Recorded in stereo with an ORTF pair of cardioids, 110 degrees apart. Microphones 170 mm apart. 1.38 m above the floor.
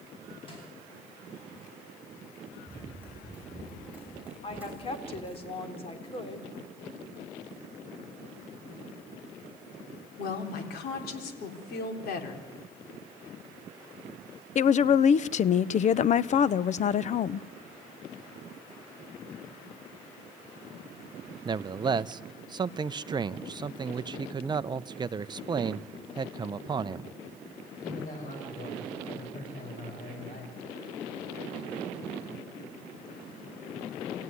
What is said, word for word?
I have kept it as long as I could. Well, my conscience will feel better. It was a relief to me to hear that my father was not at home. Nevertheless, something strange, something which he could not altogether explain, had come upon him.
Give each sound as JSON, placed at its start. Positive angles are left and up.
{"t": 0.5, "sound": "a snare drum", "azimuth_deg": 30, "distance_m": 10.0}
{"t": 2.7, "sound": "running footsteps", "azimuth_deg": -10, "distance_m": 9.0}
{"t": 4.4, "sound": "a woman speaking", "azimuth_deg": 35, "distance_m": 4.0}
{"t": 10.2, "sound": "a woman speaking", "azimuth_deg": 65, "distance_m": 4.0}
{"t": 14.6, "sound": "a woman speaking", "azimuth_deg": 45, "distance_m": 0.8}
{"t": 21.4, "sound": "a man speaking", "azimuth_deg": -25, "distance_m": 0.7}
{"t": 27.8, "sound": "a man speaking", "azimuth_deg": 50, "distance_m": 7.0}